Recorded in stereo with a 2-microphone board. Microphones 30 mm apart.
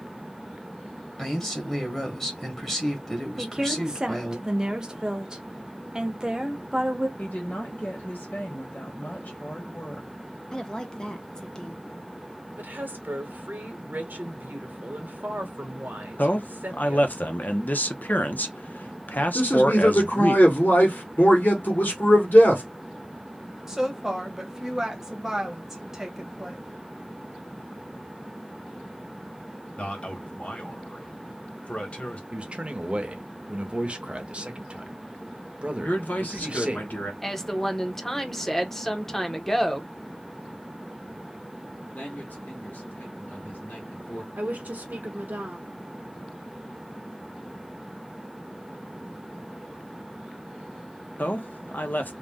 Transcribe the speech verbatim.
I instantly arose and perceived that it was pursued by a... to the nearest village, and there bought a whip. He did not get his fame without much hard work. I'd have liked that, said Dean. But Hesper, free, rich, and beautiful, and far from wise... So, I left them, and this appearance passed this for as... This is neither the cry of life, nor yet the whisper of death. So far, but few acts of violence have taken place. Not out of my honor. For Alteros, he was turning away when a voice cried the second time, "Brother, your advice is good, my dear." As the London Times said some time ago. Lanyard's fingers tightened on his knife and fork. I wish to speak of Madame. So, I left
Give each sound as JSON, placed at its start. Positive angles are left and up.
{"t": 1.2, "sound": "a man speaking", "side_deg": 20, "distance_m": 1.0}
{"t": 3.4, "sound": "a woman speaking", "side_deg": -20, "distance_m": 0.8}
{"t": 7.2, "sound": "a woman speaking", "side_deg": 70, "distance_m": 1.0}
{"t": 10.5, "sound": "a woman speaking", "side_deg": 20, "distance_m": 0.6}
{"t": 12.6, "sound": "a woman speaking", "side_deg": -80, "distance_m": 0.9}
{"t": 16.2, "sound": "a man speaking", "side_deg": 65, "distance_m": 0.5}
{"t": 19.4, "sound": "a man speaking", "side_deg": 90, "distance_m": 1.1}
{"t": 23.7, "sound": "a woman speaking", "side_deg": -15, "distance_m": 1.1}
{"t": 29.8, "sound": "a man speaking", "side_deg": 45, "distance_m": 1.2}
{"t": 32.3, "sound": "a man speaking", "side_deg": -40, "distance_m": 0.7}
{"t": 35.8, "sound": "a man speaking", "side_deg": 70, "distance_m": 1.3}
{"t": 37.2, "sound": "a woman speaking", "side_deg": 10, "distance_m": 0.7}
{"t": 41.9, "sound": "a man speaking", "side_deg": 70, "distance_m": 1.0}
{"t": 44.4, "sound": "a woman speaking", "side_deg": -75, "distance_m": 0.7}
{"t": 51.2, "sound": "a man speaking", "side_deg": 75, "distance_m": 0.6}